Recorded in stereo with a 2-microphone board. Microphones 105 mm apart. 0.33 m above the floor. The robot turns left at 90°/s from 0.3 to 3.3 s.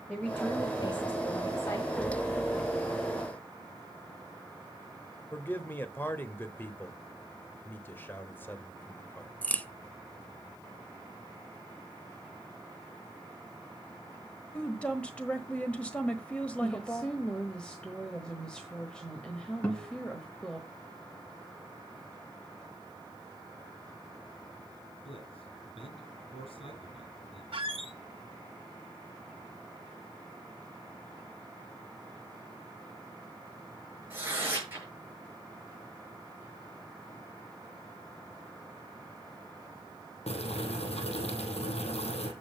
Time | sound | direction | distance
0.1 | a woman speaking | 160° left | 1.3 m
5.3 | a man speaking | 20° left (ahead or behind) | 1.0 m
9.4 | a crack | 15° left (ahead or behind) | 0.6 m
14.5 | a woman speaking | 15° left (ahead or behind) | 1.3 m
16.6 | a woman speaking | 10° left (ahead or behind) | 1.3 m
19.6 | a guitar | 10° left (ahead or behind) | 1.7 m
25.1 | a man speaking | 60° left (ahead or behind) | 3.5 m
27.5 | a squeak | 60° right (ahead or behind) | 0.8 m
34.1 | tearing paper | 20° right (ahead or behind) | 6 m
40.3 | boiling | 75° left (ahead or behind) | 2 m